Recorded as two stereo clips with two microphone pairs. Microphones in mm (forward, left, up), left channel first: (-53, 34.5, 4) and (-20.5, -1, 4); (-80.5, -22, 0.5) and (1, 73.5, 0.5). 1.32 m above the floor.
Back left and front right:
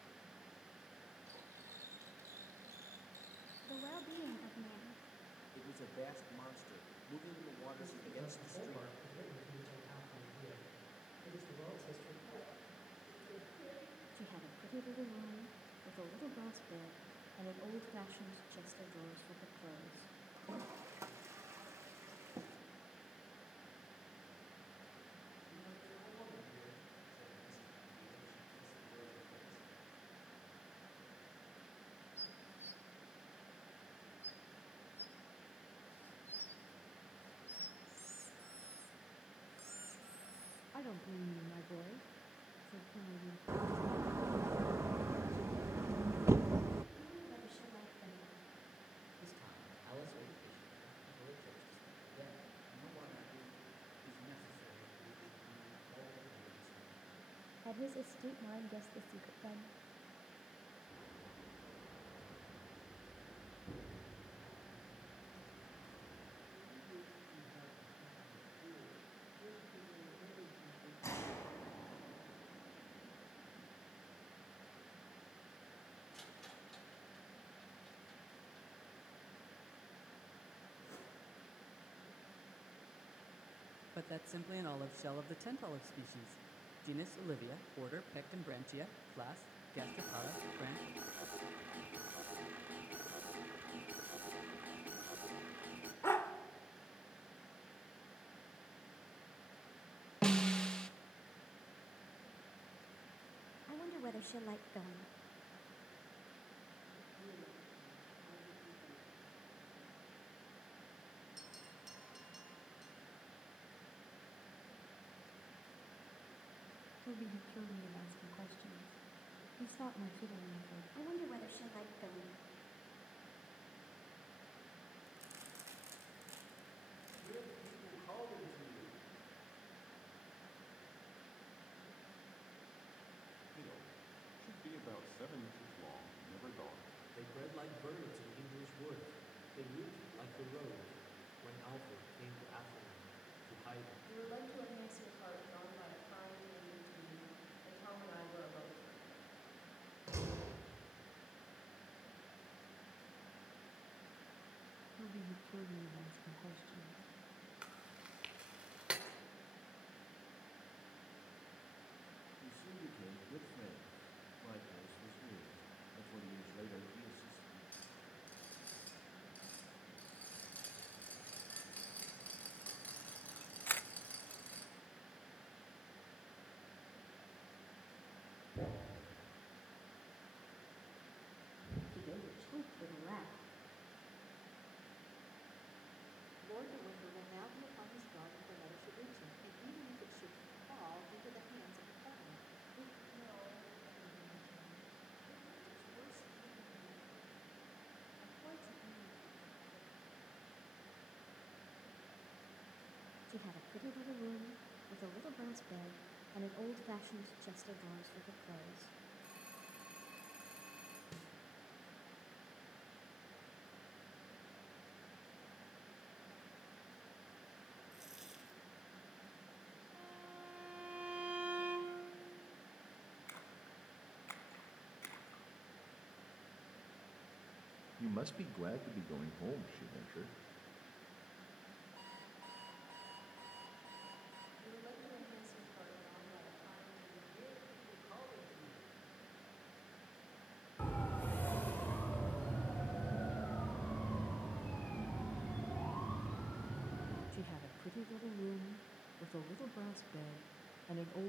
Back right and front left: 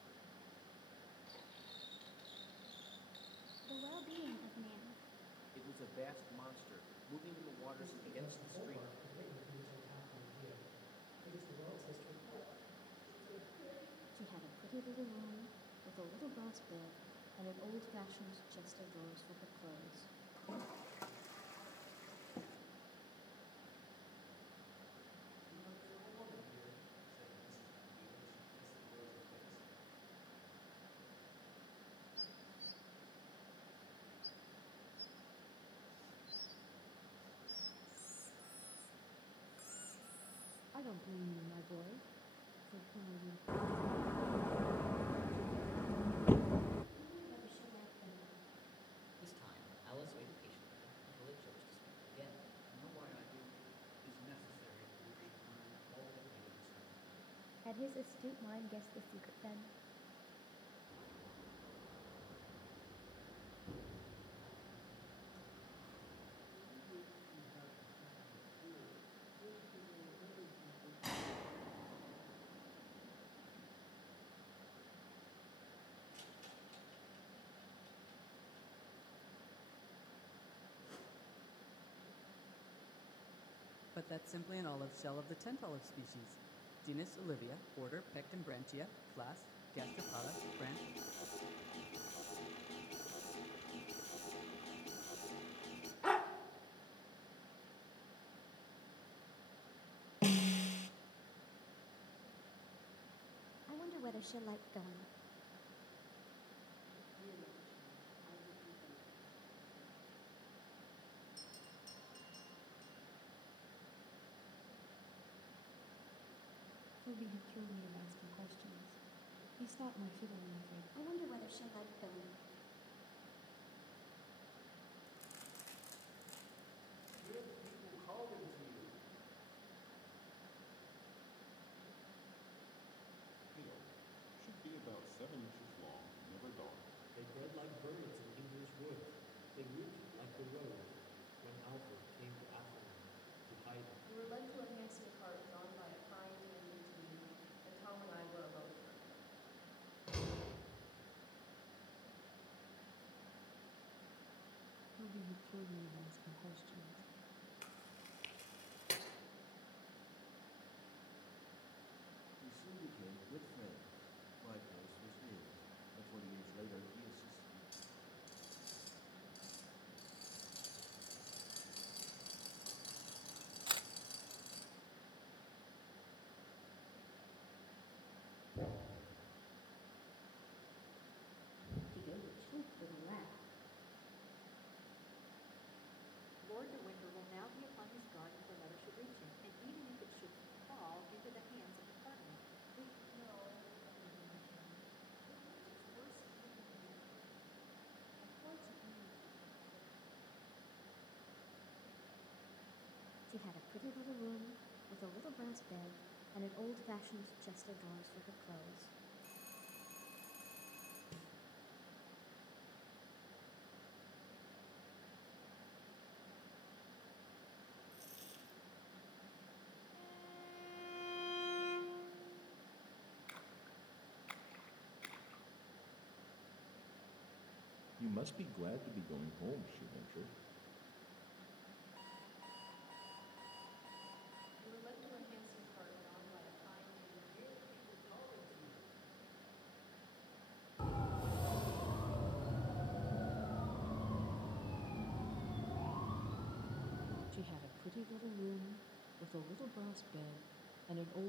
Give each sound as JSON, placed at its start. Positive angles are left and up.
{"t": 1.3, "sound": "cutlery clinking", "azimuth_deg": -50, "distance_m": 3.0}
{"t": 3.7, "sound": "a woman speaking", "azimuth_deg": 95, "distance_m": 1.3}
{"t": 5.5, "sound": "a man speaking", "azimuth_deg": 150, "distance_m": 2.0}
{"t": 7.8, "sound": "a man speaking", "azimuth_deg": 55, "distance_m": 5.0}
{"t": 12.2, "sound": "a woman speaking", "azimuth_deg": 175, "distance_m": 7.5}
{"t": 14.2, "sound": "a woman speaking", "azimuth_deg": -10, "distance_m": 1.9}
{"t": 20.4, "sound": "a toilet flushing", "azimuth_deg": -65, "distance_m": 1.5}
{"t": 25.5, "sound": "a man speaking", "azimuth_deg": 120, "distance_m": 8.0}
{"t": 32.2, "sound": "dishes clattering", "azimuth_deg": 90, "distance_m": 1.4}
{"t": 37.9, "sound": "a squeak", "azimuth_deg": -60, "distance_m": 3.0}
{"t": 40.7, "sound": "a woman speaking", "azimuth_deg": 105, "distance_m": 1.0}
{"t": 43.5, "sound": "a door slam", "azimuth_deg": -60, "distance_m": 0.8}
{"t": 46.9, "sound": "a woman speaking", "azimuth_deg": -145, "distance_m": 8.5}
{"t": 49.2, "sound": "a man speaking", "azimuth_deg": -40, "distance_m": 4.5}
{"t": 52.7, "sound": "a man speaking", "azimuth_deg": -45, "distance_m": 6.0}
{"t": 57.6, "sound": "a woman speaking", "azimuth_deg": -30, "distance_m": 0.7}
{"t": 60.9, "sound": "a door slam", "azimuth_deg": 135, "distance_m": 9.5}
{"t": 66.5, "sound": "a man speaking", "azimuth_deg": -50, "distance_m": 2.5}
{"t": 71.0, "sound": "a gunshot", "azimuth_deg": 140, "distance_m": 4.5}
{"t": 76.1, "sound": "a rattle", "azimuth_deg": 50, "distance_m": 5.5}
{"t": 80.8, "sound": "a whoosh", "azimuth_deg": 145, "distance_m": 6.5}
{"t": 84.0, "sound": "a man speaking", "azimuth_deg": -65, "distance_m": 0.8}
{"t": 89.8, "sound": "an alarm", "azimuth_deg": -100, "distance_m": 2.0}
{"t": 96.0, "sound": "a dog barking", "azimuth_deg": 150, "distance_m": 1.7}
{"t": 100.2, "sound": "a snare drum", "azimuth_deg": -155, "distance_m": 1.3}
{"t": 103.7, "sound": "a woman speaking", "azimuth_deg": 170, "distance_m": 1.3}
{"t": 107.2, "sound": "a woman speaking", "azimuth_deg": -40, "distance_m": 2.0}
{"t": 111.4, "sound": "a bell", "azimuth_deg": -130, "distance_m": 7.0}
{"t": 117.0, "sound": "a woman speaking", "azimuth_deg": 80, "distance_m": 2.5}
{"t": 121.0, "sound": "a woman speaking", "azimuth_deg": 175, "distance_m": 3.5}
{"t": 125.1, "sound": "a crack", "azimuth_deg": -60, "distance_m": 4.0}
{"t": 127.2, "sound": "a man speaking", "azimuth_deg": 115, "distance_m": 5.5}
{"t": 133.6, "sound": "a man speaking", "azimuth_deg": -165, "distance_m": 2.5}
{"t": 137.1, "sound": "a man speaking", "azimuth_deg": 35, "distance_m": 4.5}
{"t": 144.0, "sound": "a woman speaking", "azimuth_deg": 160, "distance_m": 6.5}
{"t": 150.1, "sound": "a door slam", "azimuth_deg": -50, "distance_m": 4.5}
{"t": 155.0, "sound": "a woman speaking", "azimuth_deg": 10, "distance_m": 1.5}
{"t": 157.6, "sound": "chewing", "azimuth_deg": -115, "distance_m": 3.5}
{"t": 162.4, "sound": "a man speaking", "azimuth_deg": 165, "distance_m": 2.5}
{"t": 167.7, "sound": "a clink", "azimuth_deg": -175, "distance_m": 4.0}
{"t": 173.7, "sound": "a camera shutter", "azimuth_deg": 100, "distance_m": 0.6}
{"t": 178.6, "sound": "a thud", "azimuth_deg": 170, "distance_m": 5.0}
{"t": 181.9, "sound": "a woman speaking", "azimuth_deg": -125, "distance_m": 2.0}
{"t": 186.4, "sound": "a woman speaking", "azimuth_deg": -55, "distance_m": 3.0}
{"t": 193.0, "sound": "a woman speaking", "azimuth_deg": -25, "distance_m": 7.5}
{"t": 198.2, "sound": "a woman speaking", "azimuth_deg": 100, "distance_m": 2.0}
{"t": 203.3, "sound": "a woman speaking", "azimuth_deg": -60, "distance_m": 1.4}
{"t": 209.2, "sound": "a phone ringing", "azimuth_deg": 20, "distance_m": 5.5}
{"t": 211.1, "sound": "a snare drum", "azimuth_deg": 45, "distance_m": 2.5}
{"t": 217.9, "sound": "a dropped coin", "azimuth_deg": 35, "distance_m": 3.0}
{"t": 219.9, "sound": "a violin", "azimuth_deg": -110, "distance_m": 4.0}
{"t": 223.3, "sound": "a splash", "azimuth_deg": 150, "distance_m": 3.0}
{"t": 228.0, "sound": "a man speaking", "azimuth_deg": 20, "distance_m": 1.3}
{"t": 232.0, "sound": "an alarm clock", "azimuth_deg": -20, "distance_m": 3.0}
{"t": 234.6, "sound": "a woman speaking", "azimuth_deg": -30, "distance_m": 8.0}
{"t": 237.3, "sound": "a man speaking", "azimuth_deg": -120, "distance_m": 5.0}
{"t": 240.8, "sound": "a siren", "azimuth_deg": 180, "distance_m": 3.5}
{"t": 247.3, "sound": "a woman speaking", "azimuth_deg": 100, "distance_m": 1.5}